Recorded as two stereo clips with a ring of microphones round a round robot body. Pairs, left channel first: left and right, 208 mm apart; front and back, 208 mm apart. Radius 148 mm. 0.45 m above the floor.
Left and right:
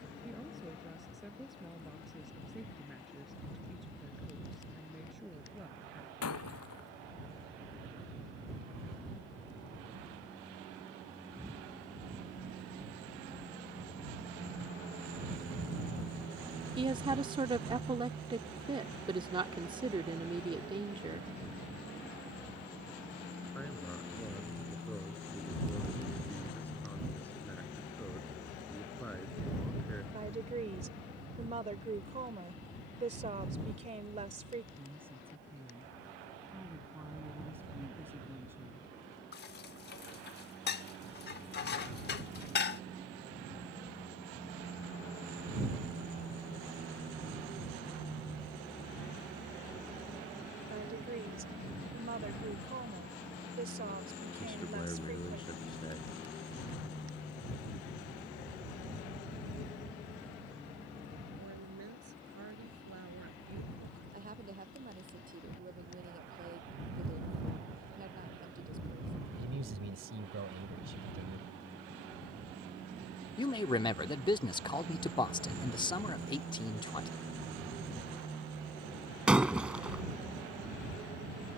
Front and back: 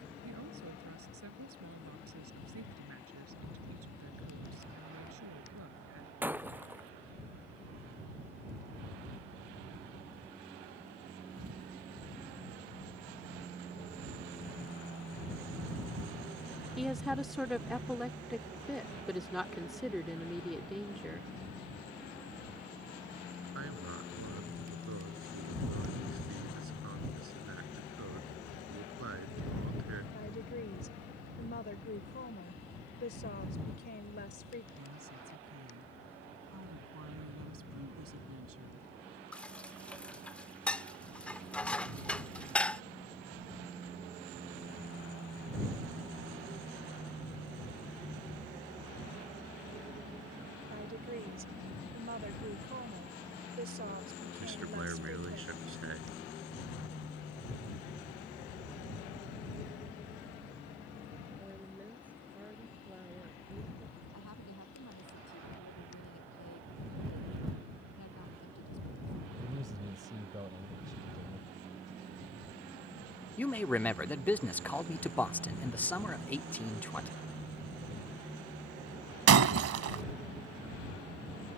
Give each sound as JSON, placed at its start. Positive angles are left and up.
{"t": 0.2, "sound": "a woman speaking", "azimuth_deg": 180}
{"t": 6.2, "sound": "breaking glass", "azimuth_deg": 100}
{"t": 11.3, "sound": "a thud", "azimuth_deg": -170}
{"t": 16.8, "sound": "a woman speaking", "azimuth_deg": -90}
{"t": 23.6, "sound": "a man speaking", "azimuth_deg": 175}
{"t": 30.1, "sound": "a woman speaking", "azimuth_deg": -40}
{"t": 34.8, "sound": "a woman speaking", "azimuth_deg": -170}
{"t": 39.3, "sound": "dishes clattering", "azimuth_deg": 85}
{"t": 50.7, "sound": "a woman speaking", "azimuth_deg": -135}
{"t": 54.4, "sound": "a man speaking", "azimuth_deg": 165}
{"t": 61.4, "sound": "a woman speaking", "azimuth_deg": -95}
{"t": 64.1, "sound": "a woman speaking", "azimuth_deg": -40}
{"t": 69.4, "sound": "a man speaking", "azimuth_deg": -105}
{"t": 73.4, "sound": "a man speaking", "azimuth_deg": 70}
{"t": 79.3, "sound": "breaking glass", "azimuth_deg": -175}